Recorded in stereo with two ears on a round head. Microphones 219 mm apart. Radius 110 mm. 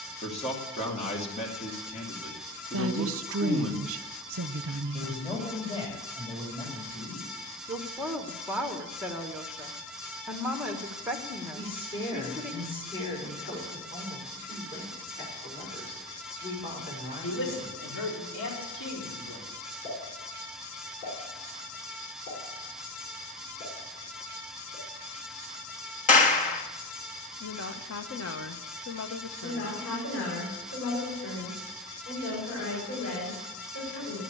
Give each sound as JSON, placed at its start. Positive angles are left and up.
{"t": 0.2, "sound": "a man speaking", "side_deg": 25, "distance_m": 2.5}
{"t": 2.7, "sound": "a woman speaking", "side_deg": -60, "distance_m": 0.6}
{"t": 4.9, "sound": "a man speaking", "side_deg": 25, "distance_m": 3.0}
{"t": 7.7, "sound": "a woman speaking", "side_deg": -5, "distance_m": 1.4}
{"t": 11.5, "sound": "a woman speaking", "side_deg": 45, "distance_m": 5.0}
{"t": 17.2, "sound": "a man speaking", "side_deg": 60, "distance_m": 4.5}
{"t": 19.8, "sound": "a pop", "side_deg": 40, "distance_m": 5.5}
{"t": 26.1, "sound": "a clap", "side_deg": 30, "distance_m": 1.4}
{"t": 27.4, "sound": "a woman speaking", "side_deg": 55, "distance_m": 1.2}
{"t": 29.4, "sound": "a woman speaking", "side_deg": 55, "distance_m": 6.5}